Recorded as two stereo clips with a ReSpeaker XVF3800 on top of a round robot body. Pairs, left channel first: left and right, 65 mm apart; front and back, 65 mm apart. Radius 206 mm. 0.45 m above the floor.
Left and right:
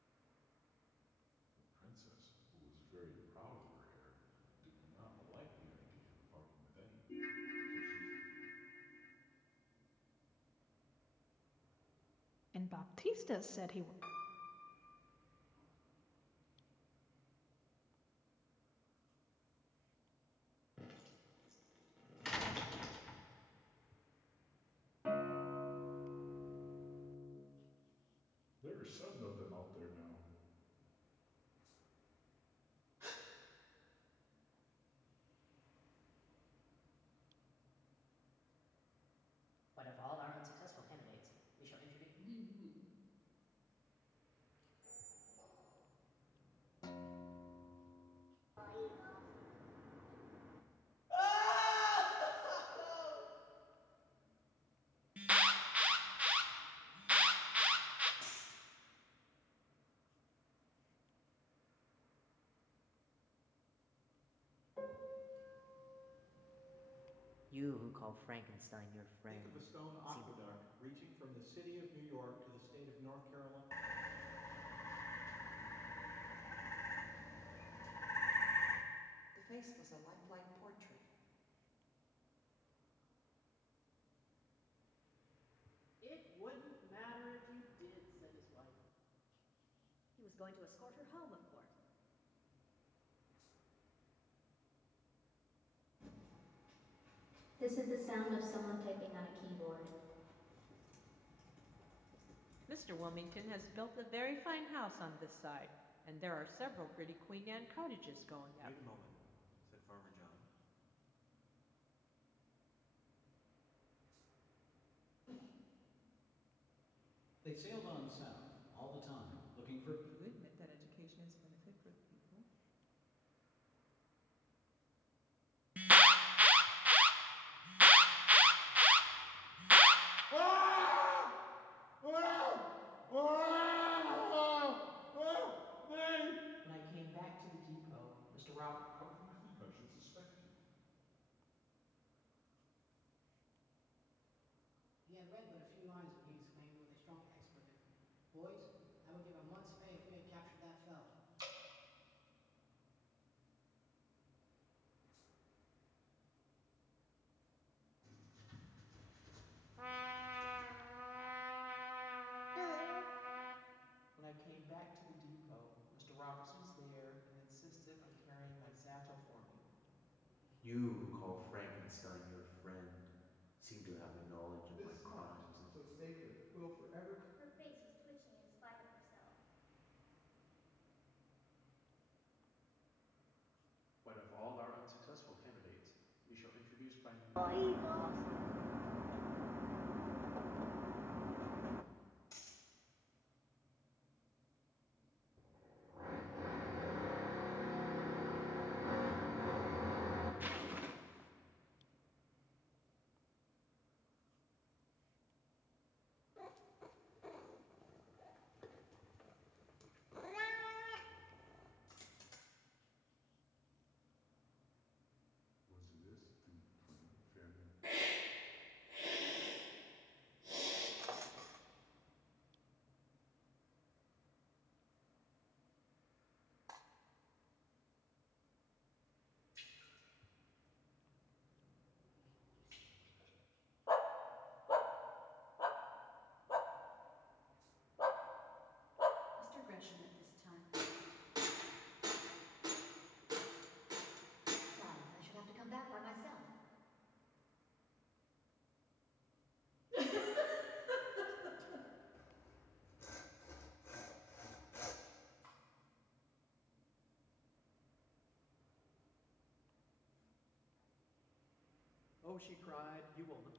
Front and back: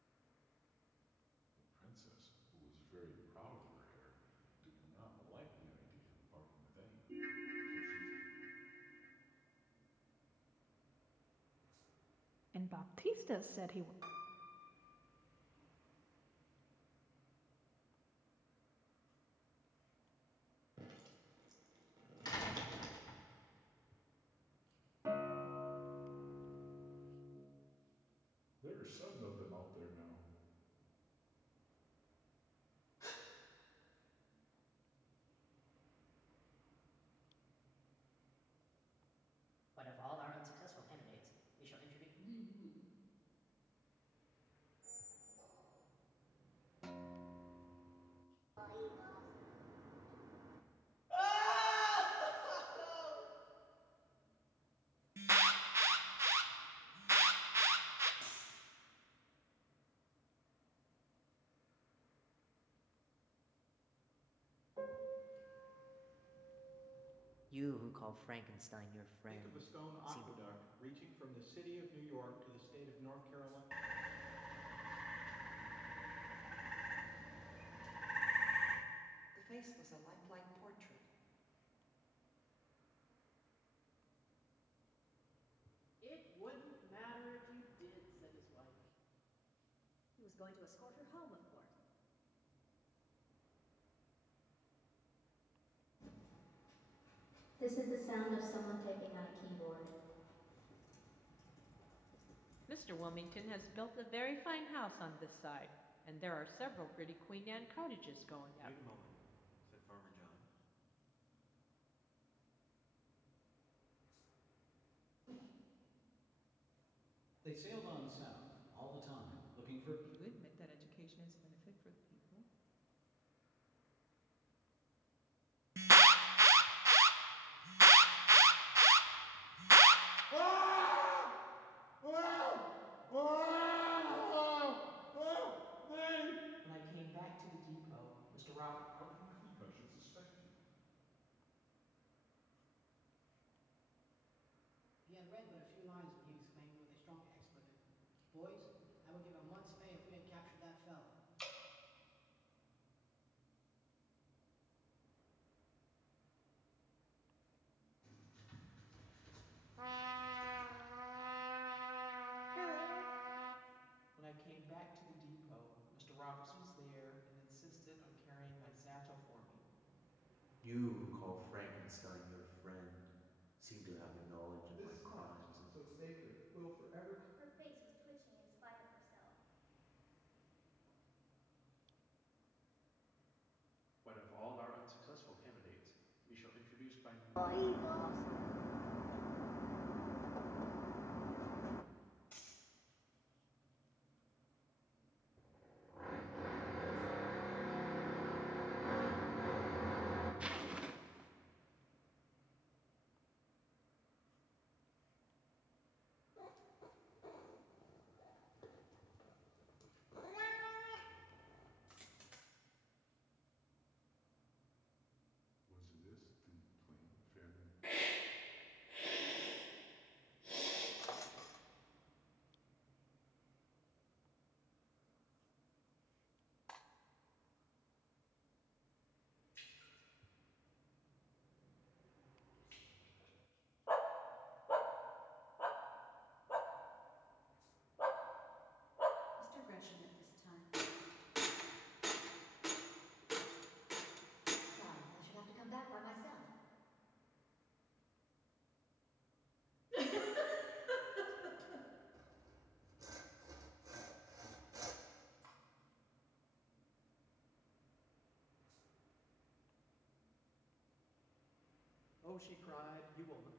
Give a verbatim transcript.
The princess, who was very proud of her hair, did not like the idea of parting with any, so she... And Baptista said he would. There's seven of them out there now. But if all are unsuccessful candidates, we shall intervene. You who call Frankenstein your friend. Think of a stone aqueduct reaching from the city of New York to the state of North Carolina. The face was a lifelike portrait. It wouldn't matter if you did, said his wife. He was going to escort her home, of course. This is the sound of someone typing on a keyboard. Mister Wilmington has built a very fine house on this side, and there are several pretty Queen Anne cottages going up. Wait a moment, said Farmer John. They sailed on south all the time, looking for... You admit that education is a benefit for the people? When I came back to the depot, Mister Rob... How can you think I should suspect you? He had read but a few lines when he exclaimed with a strong expletive, "Boys, I would give a month's pay if we had captured that fellow." When I came back to the depot, Mister Roberts was there and insisted on carrying my satchel for me. You who call Frankenstein your friend seem to have a knowledge of this my crimes and... so sacred will forever... Her face was twitching in spite of herself. But of all our unsuccessful candidates, we shall introduce by name... Was this the plain family? Mister Gresham at this time. Besides, I should have to come back by myself. Oh, she cried, you will not...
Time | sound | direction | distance
1.6 | a man speaking | 90° right | 4 m
7.1 | a ringtone | 130° left | 1.1 m
12.5 | a woman speaking | 160° left | 0.7 m
14.0 | a piano | 160° left | 0.7 m
20.8 | dripping | 170° right | 1.2 m
22.2 | a door slam | 5° left | 1.4 m
25.1 | a guitar | 150° right | 2 m
28.6 | a man speaking | 170° right | 4 m
33.0 | a gasp | 40° right | 4.5 m
39.8 | a man speaking | 70° left | 3.5 m
42.2 | laughter | 15° right | 2.5 m
44.8 | a squeak | 150° left | 3 m
46.8 | a guitar | 95° left | 0.6 m
48.6 | a toilet flushing | 155° right | 0.9 m
51.1 | crying | 70° left | 3.5 m
55.2 | an alarm | 150° right | 1.0 m
58.2 | a dropped coin | 150° left | 2.5 m
64.8 | a piano | straight behind | 4.5 m
67.5 | a man speaking | 110° right | 0.9 m
69.3 | a man speaking | 115° right | 2.5 m
73.7 | a bird | 105° left | 1.4 m
79.3 | a woman speaking | 75° left | 2.5 m
86.0 | a woman speaking | 50° left | 2 m
90.2 | a woman speaking | 30° left | 1.6 m
96.0 | typing on a keyboard | 25° right | 4 m
102.7 | a woman speaking | 55° right | 1.0 m
108.6 | a man speaking | 55° left | 2 m
115.3 | a whoosh | 150° left | 2.5 m
117.4 | a man speaking | 145° left | 3.5 m
120.0 | a woman speaking | 75° right | 1.4 m
125.8 | an alarm | 150° right | 0.7 m
130.3 | a scream | 35° left | 2 m
136.6 | a woman speaking | 150° right | 5 m
138.9 | a man speaking | 135° right | 2.5 m
145.1 | a man speaking | 115° right | 3.5 m
151.4 | dripping | 80° right | 2.5 m
158.0 | writing | 75° right | 5 m
159.8 | a trumpet | 155° right | 0.6 m
162.6 | a child speaking | 55° left | 0.8 m
164.2 | a woman speaking | 80° left | 3.5 m
170.6 | a man speaking | 145° left | 3 m
174.8 | a woman speaking | 155° right | 4 m
177.4 | a woman speaking | 145° left | 3.5 m
184.1 | a man speaking | 70° left | 3 m
187.4 | a toilet flushing | 40° right | 0.7 m
192.3 | a dropped coin | 60° left | 3 m
195.4 | a drill | 90° right | 3.5 m
200.4 | a zipper | 120° right | 1.0 m
206.4 | a cat meowing | 10° left | 0.6 m
211.9 | a dropped coin | 105° left | 1.5 m
215.7 | a man speaking | 80° left | 2.5 m
217.8 | a hiss | 75° right | 5 m
221.0 | a drawer | 40° right | 0.6 m
226.7 | cutlery clinking | 80° right | 0.8 m
229.6 | a splash | 55° right | 4 m
233.9 | a dog barking | 60° left | 0.7 m
239.4 | a woman speaking | 30° right | 4 m
240.7 | a rattle | 95° right | 1.3 m
244.7 | a woman speaking | 30° right | 5 m
249.9 | a giggle | 85° right | 5.5 m
252.1 | sawing | 145° left | 0.8 m
255.4 | cutlery clinking | 150° right | 1.8 m
262.2 | a man speaking | 35° left | 1.7 m